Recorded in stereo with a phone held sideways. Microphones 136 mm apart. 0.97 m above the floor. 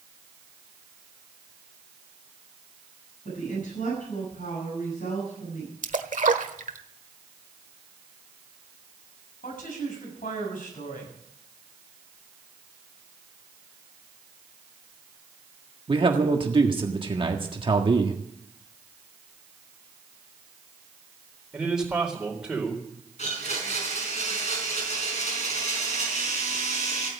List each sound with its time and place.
3.2 s a woman speaking: 85° left, 8 m
5.8 s a splash: 70° right (ahead or behind), 1.3 m
9.4 s a woman speaking: 85° left, 7 m
15.9 s a man speaking: 40° right (ahead or behind), 1.6 m
21.5 s a man speaking: 5° right (ahead or behind), 4 m
23.2 s a blender: 60° left (ahead or behind), 5 m